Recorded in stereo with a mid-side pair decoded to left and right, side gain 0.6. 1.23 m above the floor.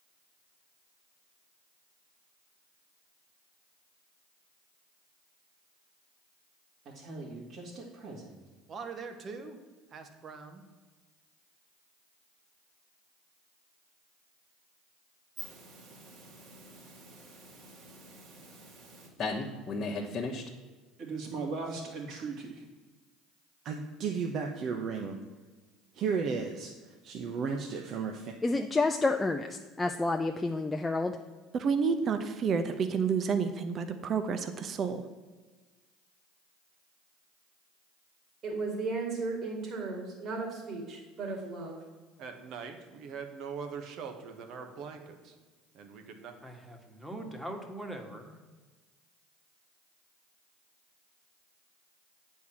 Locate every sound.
6.8 s a woman speaking: 55° right, 2 m
8.7 s a man speaking: 40° right, 1.3 m
15.4 s a hiss: 55° right, 2.5 m
19.2 s a man speaking: 45° left, 1.2 m
21.0 s a man speaking: 60° right, 2.5 m
23.6 s a man speaking: 55° right, 0.9 m
28.4 s a woman speaking: 15° left, 0.5 m
31.5 s a woman speaking: 40° right, 0.8 m
38.4 s a woman speaking: 45° right, 2.5 m
42.2 s a man speaking: 60° right, 1.4 m
46.4 s a man speaking: 10° right, 1.6 m